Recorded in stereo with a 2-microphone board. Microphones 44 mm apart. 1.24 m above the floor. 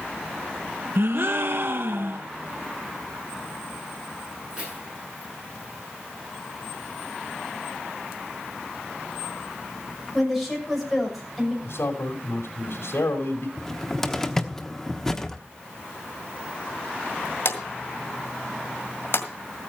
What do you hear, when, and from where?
0.9 s a gasp: 60° right (ahead or behind), 0.7 m
4.5 s keys jangling: 25° right (ahead or behind), 9 m
10.1 s a woman speaking: 5° right (ahead or behind), 6.5 m
11.6 s a man speaking: 80° left, 3 m
13.6 s a cupboard door: 10° left (ahead or behind), 1.0 m
17.4 s a drawer: 65° left (ahead or behind), 1.9 m